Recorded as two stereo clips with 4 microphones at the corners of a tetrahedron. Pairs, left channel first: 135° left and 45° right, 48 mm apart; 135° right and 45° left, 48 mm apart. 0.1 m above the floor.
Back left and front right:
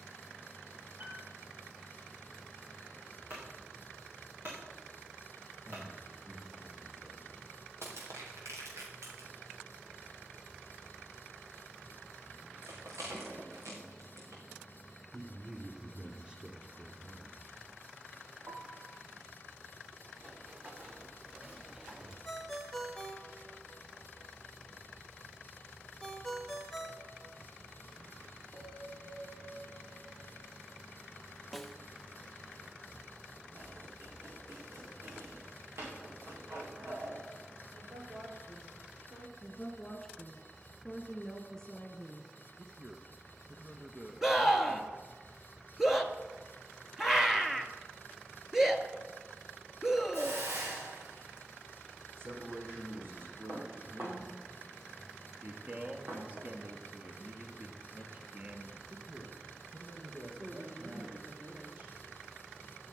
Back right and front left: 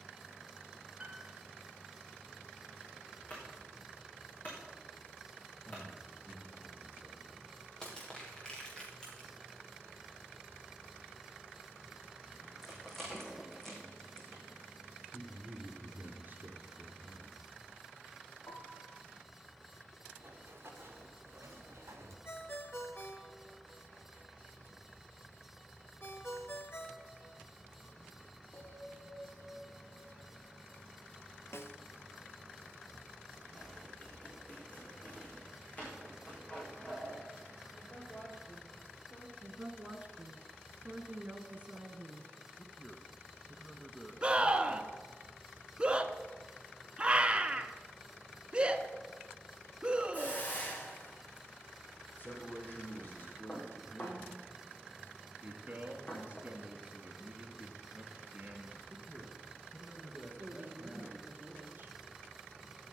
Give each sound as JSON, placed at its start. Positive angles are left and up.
{"t": 1.0, "sound": "a piano", "azimuth_deg": -25, "distance_m": 2.5}
{"t": 3.3, "sound": "a clunk", "azimuth_deg": -80, "distance_m": 7.5}
{"t": 5.7, "sound": "a man speaking", "azimuth_deg": -90, "distance_m": 6.0}
{"t": 7.8, "sound": "crushing", "azimuth_deg": -60, "distance_m": 4.5}
{"t": 12.6, "sound": "a rattle", "azimuth_deg": -50, "distance_m": 3.5}
{"t": 15.1, "sound": "a man speaking", "azimuth_deg": 15, "distance_m": 2.0}
{"t": 18.5, "sound": "a piano", "azimuth_deg": -105, "distance_m": 3.0}
{"t": 20.2, "sound": "running footsteps", "azimuth_deg": 0, "distance_m": 5.5}
{"t": 22.2, "sound": "a ringtone", "azimuth_deg": -145, "distance_m": 1.6}
{"t": 28.5, "sound": "a bell", "azimuth_deg": -90, "distance_m": 8.0}
{"t": 31.5, "sound": "a snare drum", "azimuth_deg": -140, "distance_m": 0.8}
{"t": 33.5, "sound": "chopping", "azimuth_deg": -75, "distance_m": 6.0}
{"t": 37.7, "sound": "a woman speaking", "azimuth_deg": -85, "distance_m": 6.0}
{"t": 39.4, "sound": "a woman speaking", "azimuth_deg": 70, "distance_m": 1.8}
{"t": 42.6, "sound": "a man speaking", "azimuth_deg": -65, "distance_m": 1.2}
{"t": 44.2, "sound": "a scream", "azimuth_deg": 20, "distance_m": 1.2}
{"t": 50.1, "sound": "a hiss", "azimuth_deg": -75, "distance_m": 2.5}
{"t": 52.2, "sound": "a man speaking", "azimuth_deg": -85, "distance_m": 4.0}
{"t": 53.5, "sound": "dishes clattering", "azimuth_deg": -80, "distance_m": 5.5}
{"t": 55.4, "sound": "a man speaking", "azimuth_deg": -5, "distance_m": 2.5}
{"t": 58.9, "sound": "a man speaking", "azimuth_deg": -45, "distance_m": 2.5}
{"t": 60.3, "sound": "a woman speaking", "azimuth_deg": 0, "distance_m": 3.5}